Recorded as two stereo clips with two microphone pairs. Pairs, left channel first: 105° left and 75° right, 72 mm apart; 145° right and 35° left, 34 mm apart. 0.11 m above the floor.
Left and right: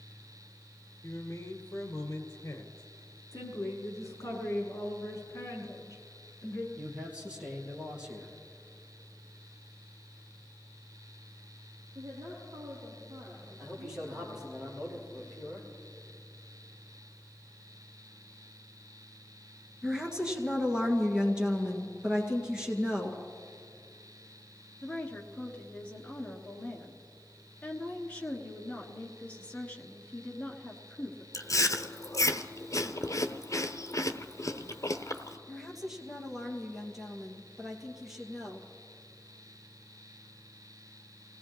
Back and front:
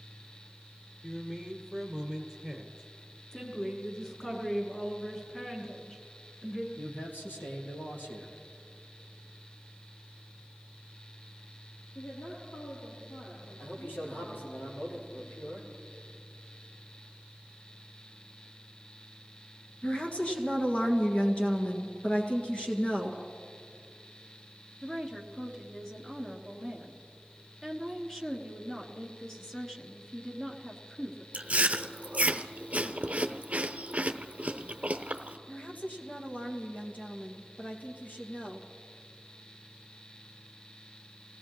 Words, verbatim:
He remained for a moment tense. Simply the discovery of Oliver's parentage. You have sustained a loss here. He has not followed the trial. I hope you showed Hopperson that our motives were pure. Perhaps I should not alarm you, young gentlemen, but I think you should know. The writer quoted is an honorable man, and I am sure you would not make this assertion if you did not have proof of it. Perhaps I should not alarm you, young gentlemen, but I think you should know.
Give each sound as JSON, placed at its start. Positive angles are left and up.
{"t": 1.0, "sound": "a man speaking", "azimuth_deg": 135, "distance_m": 1.9}
{"t": 3.3, "sound": "a woman speaking", "azimuth_deg": 145, "distance_m": 6.5}
{"t": 6.8, "sound": "a man speaking", "azimuth_deg": -150, "distance_m": 3.0}
{"t": 11.9, "sound": "a woman speaking", "azimuth_deg": -120, "distance_m": 6.0}
{"t": 13.6, "sound": "a man speaking", "azimuth_deg": -160, "distance_m": 6.0}
{"t": 19.8, "sound": "a woman speaking", "azimuth_deg": -145, "distance_m": 1.8}
{"t": 24.8, "sound": "a woman speaking", "azimuth_deg": 145, "distance_m": 1.4}
{"t": 31.3, "sound": "chewing", "azimuth_deg": 75, "distance_m": 0.8}
{"t": 35.5, "sound": "a woman speaking", "azimuth_deg": -165, "distance_m": 2.5}